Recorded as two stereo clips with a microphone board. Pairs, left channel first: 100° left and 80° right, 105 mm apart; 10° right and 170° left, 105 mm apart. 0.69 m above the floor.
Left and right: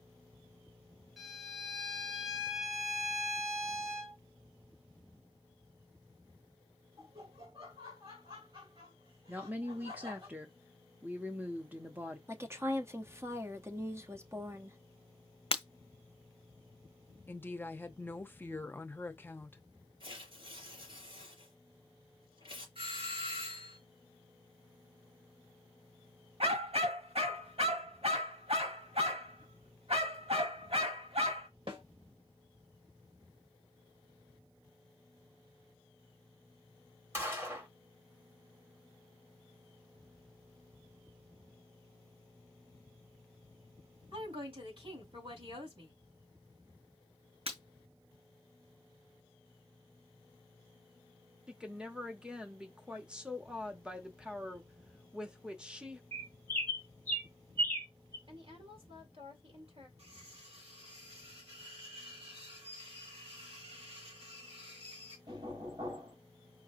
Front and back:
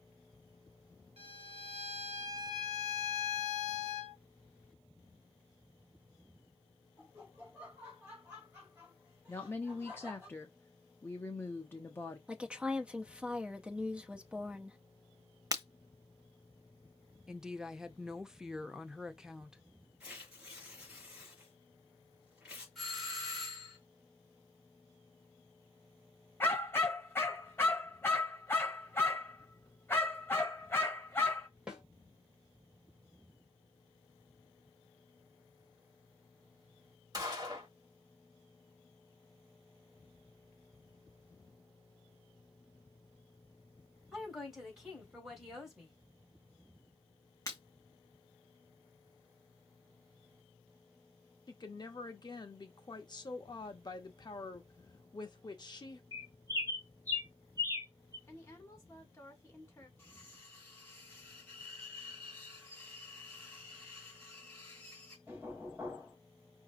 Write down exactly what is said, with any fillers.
Not many weeks after, we removed in the body. Like a triumphing fire, the news was born. Indeed, I had no fear on her account. Going to the king for what he owes me. He could never again be quite so awed by the power with which she... And the animals loved Dorothy and Turk.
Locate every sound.
1.2 s a violin: 165° right, 1.2 m
7.0 s laughter: 110° right, 3.5 m
9.3 s a woman speaking: 40° right, 0.7 m
12.3 s a woman speaking: 115° right, 0.7 m
15.5 s breaking glass: 120° left, 0.6 m
17.3 s a woman speaking: 95° left, 0.6 m
20.0 s tearing paper: 110° right, 3.5 m
22.8 s a doorbell: 95° right, 4 m
26.4 s a dog barking: 80° right, 1.0 m
31.7 s a snare drum: 105° right, 1.8 m
37.1 s a gunshot: 140° right, 1.8 m
44.1 s a woman speaking: 105° right, 3.5 m
47.5 s breaking glass: 70° right, 2.5 m
51.5 s a woman speaking: 5° right, 0.9 m
56.1 s a bird: 155° left, 0.9 m
58.3 s a woman speaking: 75° right, 1.9 m
60.0 s cutlery clinking: 80° right, 2.5 m
65.3 s knocking: 115° right, 3 m